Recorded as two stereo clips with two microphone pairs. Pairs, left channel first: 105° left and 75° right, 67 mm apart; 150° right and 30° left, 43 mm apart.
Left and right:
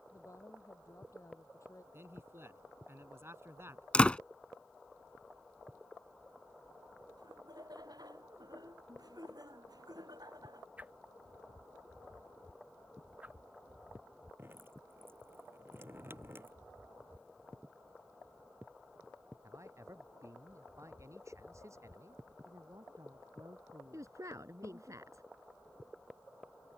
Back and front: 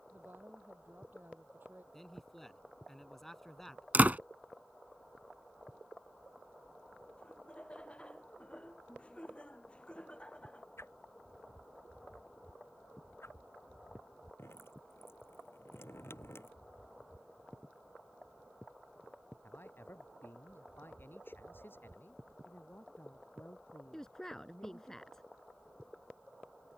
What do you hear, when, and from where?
0.1 s a woman speaking: 70° left
1.9 s a man speaking: 70° right
3.9 s a door slam: 40° left
7.2 s laughter: 85° right
10.8 s a whoosh: 140° right
14.4 s dripping: 130° right
19.4 s a man speaking: 115° right
22.4 s a woman speaking: 105° right
23.9 s a woman speaking: 75° right